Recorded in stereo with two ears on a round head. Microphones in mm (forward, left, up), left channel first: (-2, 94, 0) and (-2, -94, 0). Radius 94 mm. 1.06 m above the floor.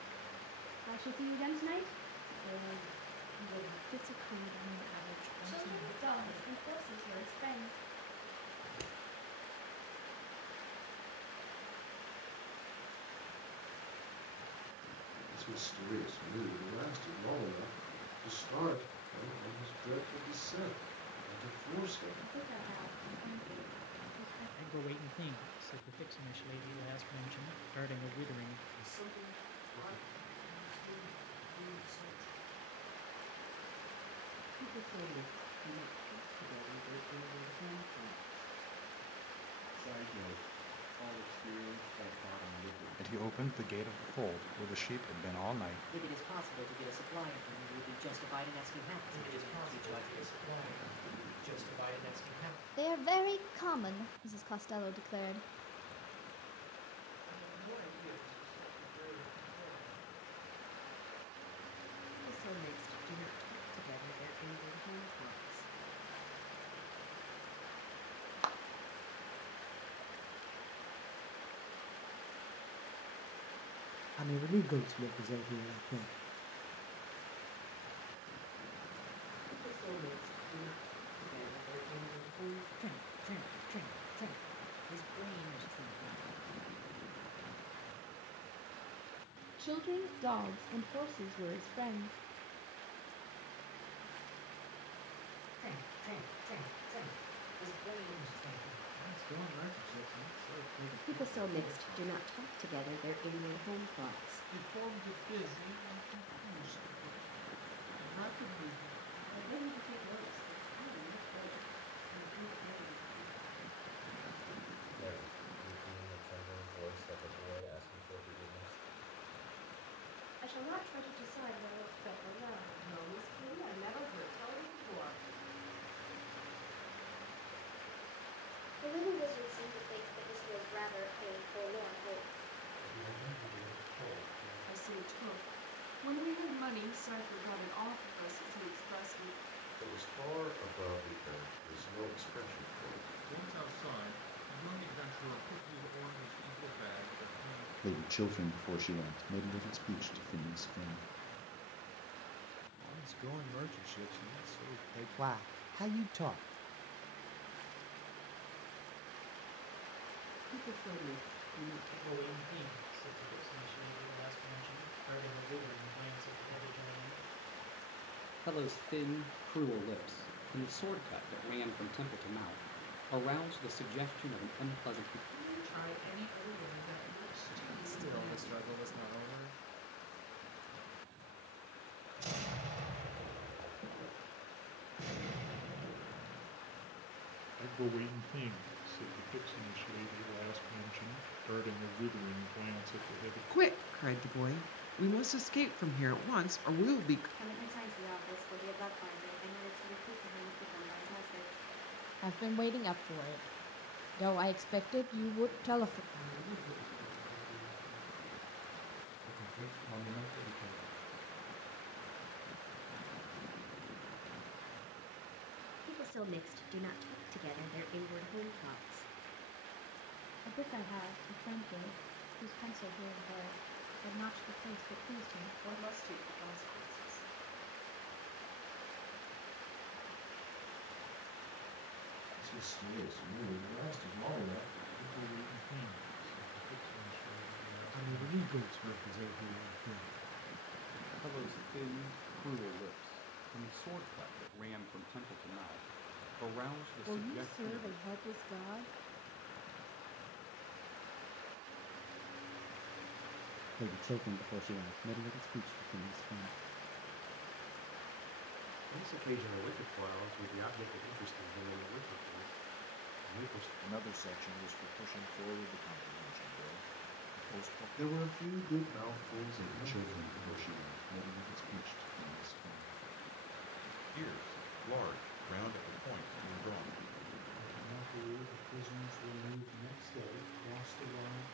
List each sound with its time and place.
0.9 s a woman speaking: 40° right (ahead or behind), 1.1 m
2.4 s a woman speaking: 50° right (ahead or behind), 4.5 m
3.9 s a woman speaking: 45° right (ahead or behind), 1.2 m
5.4 s a woman speaking: 35° right (ahead or behind), 7 m
8.6 s scissors: 45° right (ahead or behind), 1.4 m
15.3 s a man speaking: 60° right (ahead or behind), 2.5 m
22.2 s a woman speaking: 40° right (ahead or behind), 2.5 m
24.6 s a man speaking: 45° left (ahead or behind), 0.6 m
28.8 s a man speaking: 75° right (ahead or behind), 3.5 m
34.6 s a woman speaking: 45° right (ahead or behind), 1.5 m
39.8 s a man speaking: 25° right (ahead or behind), 2.5 m
43.0 s a man speaking: centre (ahead or behind), 0.6 m
45.9 s a man speaking: 10° right (ahead or behind), 2.5 m
49.1 s a man speaking: 40° right (ahead or behind), 4.5 m
52.8 s a woman speaking: 20° left (ahead or behind), 0.5 m
57.3 s a woman speaking: 60° right (ahead or behind), 5.5 m
62.1 s a woman speaking: 50° left (ahead or behind), 1.2 m
68.4 s a clap: 35° right (ahead or behind), 0.9 m
74.2 s a man speaking: 15° left (ahead or behind), 0.9 m
79.5 s a woman speaking: 5° left (ahead or behind), 4 m
82.8 s a man speaking: 30° left (ahead or behind), 1.0 m
89.6 s a woman speaking: 25° right (ahead or behind), 0.7 m
95.6 s a man speaking: 15° right (ahead or behind), 5.5 m
98.9 s a man speaking: 65° right (ahead or behind), 1.4 m
101.1 s a woman speaking: 20° right (ahead or behind), 1.3 m
104.5 s a man speaking: 70° right (ahead or behind), 1.8 m
109.3 s a woman speaking: 65° right (ahead or behind), 2.5 m
115.0 s a man speaking: 10° left (ahead or behind), 5.5 m
120.4 s a woman speaking: 40° right (ahead or behind), 6.5 m
122.8 s a woman speaking: 20° left (ahead or behind), 2.5 m
128.8 s a woman speaking: 10° right (ahead or behind), 3.5 m
132.8 s a man speaking: 50° right (ahead or behind), 5 m
134.7 s a woman speaking: 75° right (ahead or behind), 2 m
139.8 s a man speaking: 5° right (ahead or behind), 3.5 m
143.3 s a man speaking: 65° right (ahead or behind), 1.3 m
147.8 s a man speaking: 20° left (ahead or behind), 1.0 m
152.8 s a man speaking: 30° right (ahead or behind), 0.8 m
155.2 s a man speaking: 20° right (ahead or behind), 0.7 m
160.5 s a woman speaking: 5° right (ahead or behind), 1.5 m
161.9 s a man speaking: 85° right, 4.5 m
168.5 s a man speaking: 30° left (ahead or behind), 1.1 m
175.3 s a woman speaking: 75° right (ahead or behind), 3 m
177.8 s a man speaking: 65° right (ahead or behind), 1.1 m
182.2 s an explosion: 35° right (ahead or behind), 1.8 m
187.6 s a man speaking: 35° right (ahead or behind), 1.4 m
193.5 s a woman speaking: 65° left (ahead or behind), 0.7 m
197.4 s a woman speaking: 5° left (ahead or behind), 2.5 m
202.2 s a woman speaking: 15° left (ahead or behind), 0.5 m
206.1 s a man speaking: 45° right (ahead or behind), 6.5 m
209.3 s a man speaking: 10° left (ahead or behind), 2.5 m
215.9 s a woman speaking: 60° right (ahead or behind), 1.3 m
220.4 s a woman speaking: 20° left (ahead or behind), 1.0 m
225.6 s a woman speaking: 10° right (ahead or behind), 3 m
232.4 s a man speaking: 35° right (ahead or behind), 7 m
234.9 s a man speaking: 80° left, 0.9 m
237.9 s a man speaking: 70° right (ahead or behind), 0.9 m
241.2 s a man speaking: 10° right (ahead or behind), 1.0 m
247.1 s a woman speaking: 5° right (ahead or behind), 0.8 m
253.8 s a man speaking: 15° right (ahead or behind), 0.6 m
258.9 s a man speaking: 70° right (ahead or behind), 1.8 m
263.8 s a man speaking: 15° left (ahead or behind), 0.9 m
268.0 s a man speaking: 5° left (ahead or behind), 1.8 m
269.6 s a man speaking: 60° right (ahead or behind), 1.9 m
274.1 s a man speaking: 50° left (ahead or behind), 1.1 m
277.6 s a man speaking: 35° right (ahead or behind), 3.5 m